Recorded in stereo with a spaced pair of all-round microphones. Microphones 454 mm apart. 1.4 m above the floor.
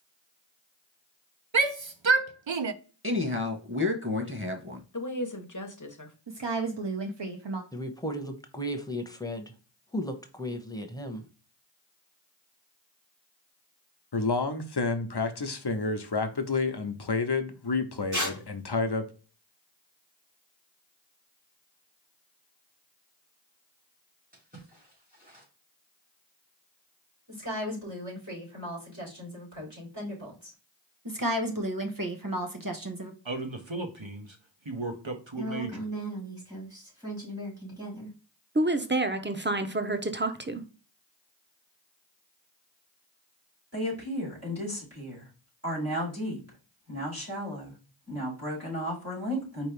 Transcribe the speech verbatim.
Mister Peanut. Anyhow, we're going to have one. The ways of justice are... The sky was blue and free from all... The reporter looked gravely at Fred, who looked gravely at him. Her long, thin, practiced fingers rapidly unplaited, replaited, and tied up... The sky was blue and free from all suggestions of approaching thunderbolts. The sky was blue and free from all suggestions of... Out in the Philippines, he worked up to a major. They're all one man on the East Coast, French and American together. Who is there I can find for her to talk to? They appear and disappear, are now deep, now shallow, now broken off or lengthened.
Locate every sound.
1.5 s a shout: 75° right (ahead or behind), 0.9 m; by 2.7 s 60° right (ahead or behind), 0.5 m
3.0 s a man speaking: 25° right (ahead or behind), 1.1 m
4.9 s a woman speaking: 40° left (ahead or behind), 1.0 m
6.3 s a woman speaking: 65° right (ahead or behind), 0.7 m
7.7 s a woman speaking: 10° left (ahead or behind), 0.7 m
14.1 s a man speaking: 60° left (ahead or behind), 0.7 m
18.1 s tearing paper: 40° right (ahead or behind), 2.5 m
24.3 s a splash: 20° right (ahead or behind), 2.5 m
27.3 s a woman speaking: 40° right (ahead or behind), 3.5 m
31.1 s a woman speaking: 45° right (ahead or behind), 1.1 m
33.2 s a man speaking: 80° right, 1.0 m
35.4 s a woman speaking: 10° right (ahead or behind), 3.5 m
38.5 s a woman speaking: 25° right (ahead or behind), 0.6 m
43.7 s a woman speaking: 35° right (ahead or behind), 3.5 m